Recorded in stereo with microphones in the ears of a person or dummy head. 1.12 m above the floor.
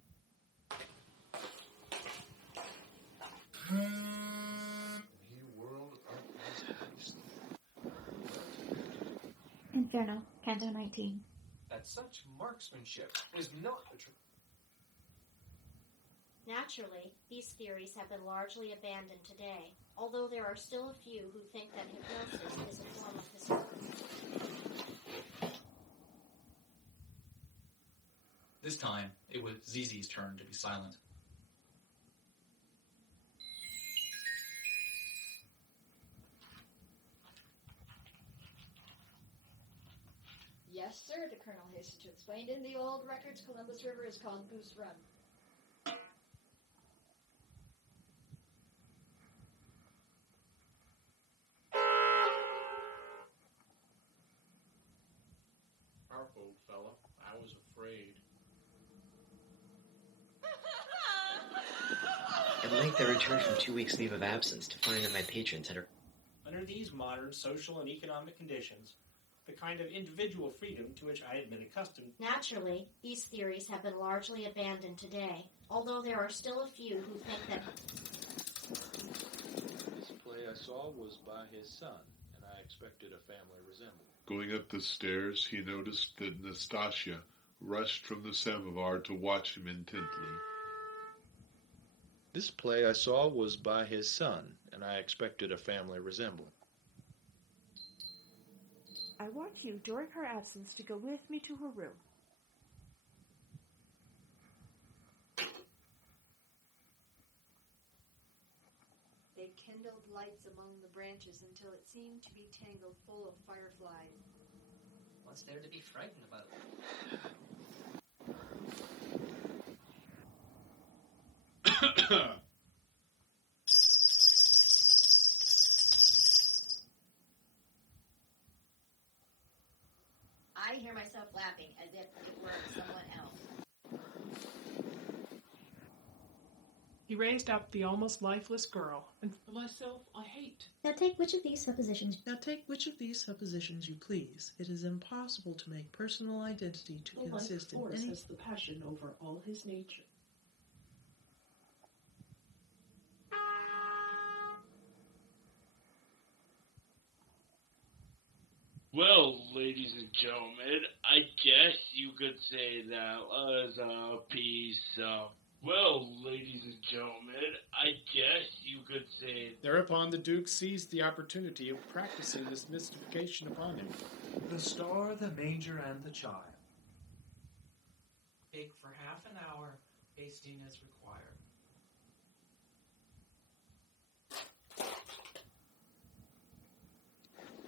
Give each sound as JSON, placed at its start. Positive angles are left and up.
{"t": 0.7, "sound": "footsteps", "side_deg": -65, "distance_m": 2.5}
{"t": 3.5, "sound": "a phone buzzing", "side_deg": -60, "distance_m": 1.9}
{"t": 5.1, "sound": "a man speaking", "side_deg": -80, "distance_m": 3.5}
{"t": 9.7, "sound": "a woman speaking", "side_deg": -5, "distance_m": 0.6}
{"t": 11.7, "sound": "a man speaking", "side_deg": -85, "distance_m": 3.5}
{"t": 13.1, "sound": "a splash", "side_deg": 25, "distance_m": 2.5}
{"t": 16.5, "sound": "a woman speaking", "side_deg": 35, "distance_m": 1.3}
{"t": 22.5, "sound": "running footsteps", "side_deg": -60, "distance_m": 2.5}
{"t": 28.6, "sound": "a man speaking", "side_deg": 65, "distance_m": 1.9}
{"t": 33.4, "sound": "a chime", "side_deg": -55, "distance_m": 2.5}
{"t": 35.5, "sound": "footsteps", "side_deg": -65, "distance_m": 3.0}
{"t": 40.7, "sound": "a woman speaking", "side_deg": 30, "distance_m": 1.7}
{"t": 45.9, "sound": "a snare drum", "side_deg": -75, "distance_m": 3.0}
{"t": 51.7, "sound": "an alarm", "side_deg": -35, "distance_m": 1.2}
{"t": 56.1, "sound": "a man speaking", "side_deg": -60, "distance_m": 3.0}
{"t": 60.4, "sound": "laughter", "side_deg": -75, "distance_m": 0.5}
{"t": 62.6, "sound": "a man speaking", "side_deg": -5, "distance_m": 1.1}
{"t": 64.8, "sound": "cutlery clinking", "side_deg": -20, "distance_m": 1.2}
{"t": 66.5, "sound": "a man speaking", "side_deg": 75, "distance_m": 1.8}
{"t": 72.2, "sound": "a woman speaking", "side_deg": 50, "distance_m": 1.4}
{"t": 77.8, "sound": "typing on a keyboard", "side_deg": 65, "distance_m": 2.0}
{"t": 80.0, "sound": "a man speaking", "side_deg": -25, "distance_m": 1.0}
{"t": 84.3, "sound": "a man speaking", "side_deg": 5, "distance_m": 0.7}
{"t": 89.9, "sound": "a trumpet", "side_deg": -75, "distance_m": 3.5}
{"t": 92.3, "sound": "a man speaking", "side_deg": -40, "distance_m": 0.5}
{"t": 97.8, "sound": "a bell", "side_deg": -50, "distance_m": 3.0}
{"t": 99.2, "sound": "a woman speaking", "side_deg": -5, "distance_m": 0.6}
{"t": 105.4, "sound": "a thud", "side_deg": -75, "distance_m": 2.0}
{"t": 109.4, "sound": "a woman speaking", "side_deg": -75, "distance_m": 1.7}
{"t": 115.2, "sound": "a man speaking", "side_deg": -80, "distance_m": 3.5}
{"t": 121.6, "sound": "a cough", "side_deg": -60, "distance_m": 1.1}
{"t": 123.7, "sound": "a bell", "side_deg": 10, "distance_m": 1.6}
{"t": 130.6, "sound": "a woman speaking", "side_deg": -90, "distance_m": 3.0}
{"t": 137.1, "sound": "a woman speaking", "side_deg": -70, "distance_m": 0.9}
{"t": 139.5, "sound": "a woman speaking", "side_deg": -30, "distance_m": 1.3}
{"t": 140.8, "sound": "a woman speaking", "side_deg": 75, "distance_m": 0.6}
{"t": 142.3, "sound": "a woman speaking", "side_deg": 50, "distance_m": 0.8}
{"t": 147.2, "sound": "a woman speaking", "side_deg": -75, "distance_m": 3.0}
{"t": 153.3, "sound": "a trumpet", "side_deg": 70, "distance_m": 1.2}
{"t": 158.9, "sound": "laughter", "side_deg": -30, "distance_m": 0.7}
{"t": 165.6, "sound": "laughter", "side_deg": -80, "distance_m": 1.8}
{"t": 169.6, "sound": "a man speaking", "side_deg": 60, "distance_m": 0.7}
{"t": 174.5, "sound": "a man speaking", "side_deg": 65, "distance_m": 1.0}
{"t": 178.5, "sound": "a woman speaking", "side_deg": -80, "distance_m": 4.0}
{"t": 184.3, "sound": "footsteps", "side_deg": 50, "distance_m": 2.0}